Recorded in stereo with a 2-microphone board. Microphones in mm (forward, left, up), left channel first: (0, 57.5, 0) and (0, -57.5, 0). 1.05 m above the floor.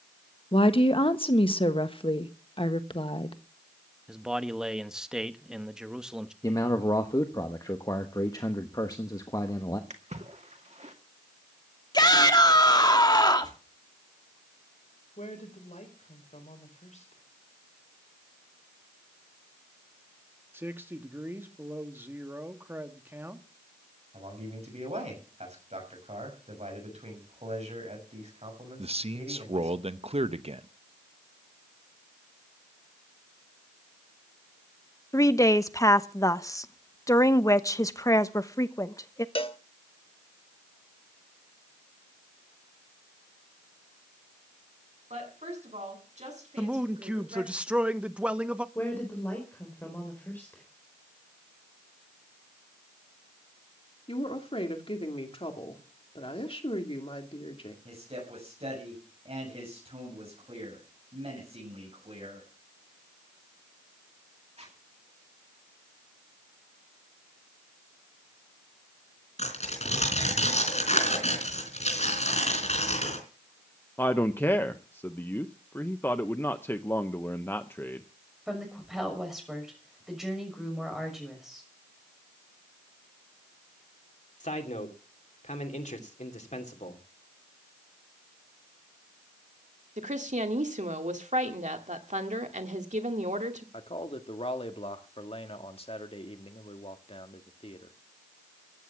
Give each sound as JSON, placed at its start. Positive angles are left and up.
{"t": 0.5, "sound": "a woman speaking", "side_deg": 45, "distance_m": 1.2}
{"t": 4.1, "sound": "a man speaking", "side_deg": -5, "distance_m": 1.0}
{"t": 6.4, "sound": "a man speaking", "side_deg": 30, "distance_m": 1.2}
{"t": 9.9, "sound": "a splash", "side_deg": -70, "distance_m": 2.0}
{"t": 11.9, "sound": "a shout", "side_deg": 35, "distance_m": 1.9}
{"t": 15.2, "sound": "a woman speaking", "side_deg": 75, "distance_m": 4.5}
{"t": 20.5, "sound": "a man speaking", "side_deg": -15, "distance_m": 1.6}
{"t": 24.1, "sound": "a man speaking", "side_deg": -65, "distance_m": 6.5}
{"t": 28.8, "sound": "a man speaking", "side_deg": -55, "distance_m": 0.8}
{"t": 35.1, "sound": "a woman speaking", "side_deg": 25, "distance_m": 0.9}
{"t": 39.4, "sound": "a cowbell", "side_deg": 50, "distance_m": 0.9}
{"t": 45.1, "sound": "a woman speaking", "side_deg": -70, "distance_m": 7.5}
{"t": 46.6, "sound": "a man speaking", "side_deg": -10, "distance_m": 1.1}
{"t": 48.8, "sound": "a woman speaking", "side_deg": 15, "distance_m": 4.0}
{"t": 54.1, "sound": "a woman speaking", "side_deg": 50, "distance_m": 2.5}
{"t": 57.9, "sound": "a man speaking", "side_deg": -50, "distance_m": 7.5}
{"t": 64.6, "sound": "a zipper", "side_deg": -60, "distance_m": 9.0}
{"t": 69.4, "sound": "tearing paper", "side_deg": 65, "distance_m": 3.5}
{"t": 74.0, "sound": "a man speaking", "side_deg": 20, "distance_m": 0.8}
{"t": 78.5, "sound": "a woman speaking", "side_deg": 0, "distance_m": 6.0}
{"t": 84.4, "sound": "a man speaking", "side_deg": 80, "distance_m": 3.0}
{"t": 90.0, "sound": "a woman speaking", "side_deg": -85, "distance_m": 2.0}
{"t": 93.7, "sound": "a man speaking", "side_deg": 55, "distance_m": 1.9}